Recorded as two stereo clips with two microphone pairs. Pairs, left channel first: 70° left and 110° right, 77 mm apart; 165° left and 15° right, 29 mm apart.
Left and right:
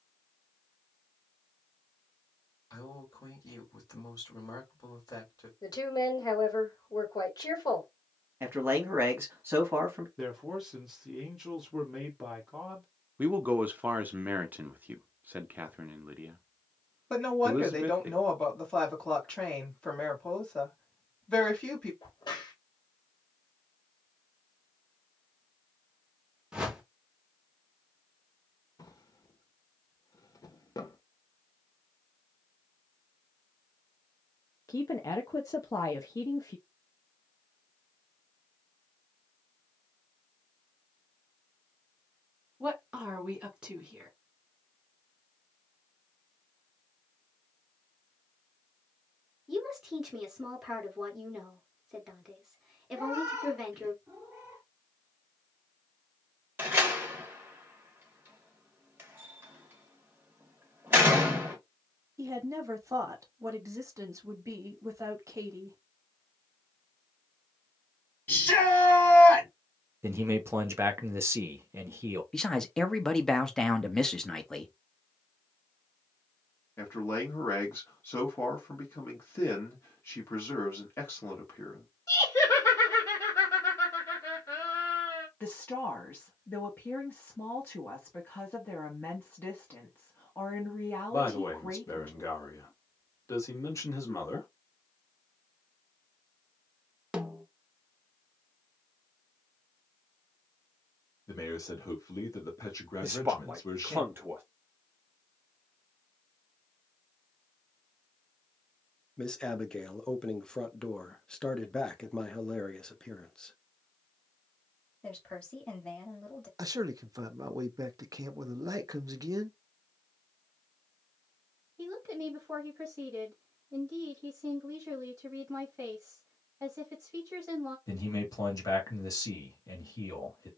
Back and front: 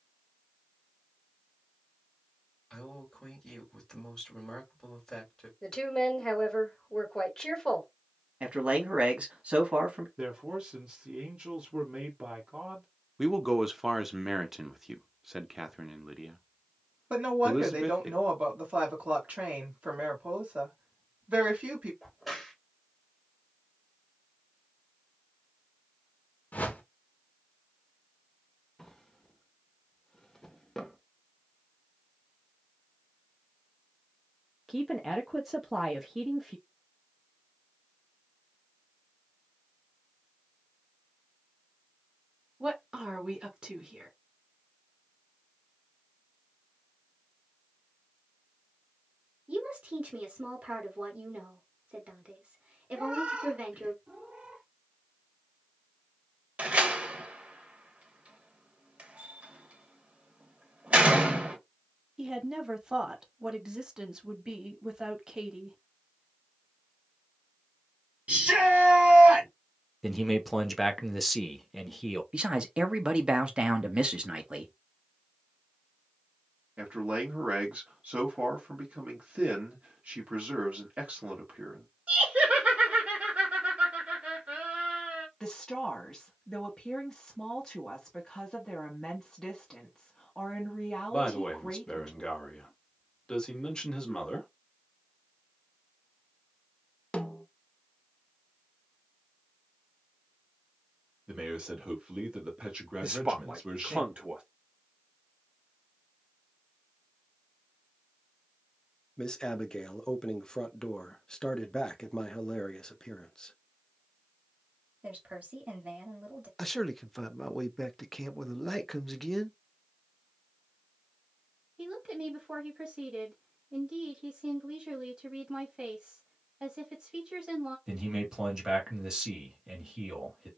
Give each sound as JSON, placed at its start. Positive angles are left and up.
{"t": 2.7, "sound": "a man speaking", "azimuth_deg": 90, "distance_m": 1.7}
{"t": 5.6, "sound": "a woman speaking", "azimuth_deg": 95, "distance_m": 1.5}
{"t": 8.4, "sound": "a man speaking", "azimuth_deg": -55, "distance_m": 1.2}
{"t": 10.2, "sound": "a man speaking", "azimuth_deg": -25, "distance_m": 0.8}
{"t": 13.2, "sound": "a man speaking", "azimuth_deg": -95, "distance_m": 0.5}
{"t": 17.1, "sound": "a woman speaking", "azimuth_deg": -5, "distance_m": 1.7}
{"t": 22.0, "sound": "a crack", "azimuth_deg": 70, "distance_m": 1.3}
{"t": 26.5, "sound": "a whoosh", "azimuth_deg": 170, "distance_m": 0.8}
{"t": 28.8, "sound": "a drawer", "azimuth_deg": 90, "distance_m": 0.7}
{"t": 34.7, "sound": "a woman speaking", "azimuth_deg": 70, "distance_m": 0.5}
{"t": 42.6, "sound": "a woman speaking", "azimuth_deg": -45, "distance_m": 1.0}
{"t": 49.5, "sound": "a woman speaking", "azimuth_deg": -30, "distance_m": 1.4}
{"t": 52.9, "sound": "a cat meowing", "azimuth_deg": -55, "distance_m": 1.3}
{"t": 56.6, "sound": "a door slam", "azimuth_deg": -50, "distance_m": 1.0}
{"t": 62.2, "sound": "a woman speaking", "azimuth_deg": -80, "distance_m": 0.9}
{"t": 68.3, "sound": "a shout", "azimuth_deg": 5, "distance_m": 2.0}
{"t": 70.0, "sound": "a man speaking", "azimuth_deg": -110, "distance_m": 0.6}
{"t": 72.3, "sound": "a man speaking", "azimuth_deg": -10, "distance_m": 0.6}
{"t": 76.8, "sound": "a man speaking", "azimuth_deg": 10, "distance_m": 1.3}
{"t": 82.1, "sound": "laughter", "azimuth_deg": 10, "distance_m": 1.7}
{"t": 85.4, "sound": "a woman speaking", "azimuth_deg": 95, "distance_m": 1.1}
{"t": 91.1, "sound": "a man speaking", "azimuth_deg": 105, "distance_m": 1.2}
{"t": 97.1, "sound": "a snare drum", "azimuth_deg": 175, "distance_m": 0.8}
{"t": 101.3, "sound": "a man speaking", "azimuth_deg": 35, "distance_m": 1.2}
{"t": 103.0, "sound": "a man speaking", "azimuth_deg": -55, "distance_m": 1.2}
{"t": 109.2, "sound": "a man speaking", "azimuth_deg": 135, "distance_m": 0.6}
{"t": 115.0, "sound": "a woman speaking", "azimuth_deg": -5, "distance_m": 1.8}
{"t": 116.6, "sound": "a man speaking", "azimuth_deg": -115, "distance_m": 0.5}
{"t": 121.8, "sound": "a woman speaking", "azimuth_deg": -55, "distance_m": 1.3}
{"t": 127.9, "sound": "a man speaking", "azimuth_deg": 45, "distance_m": 1.6}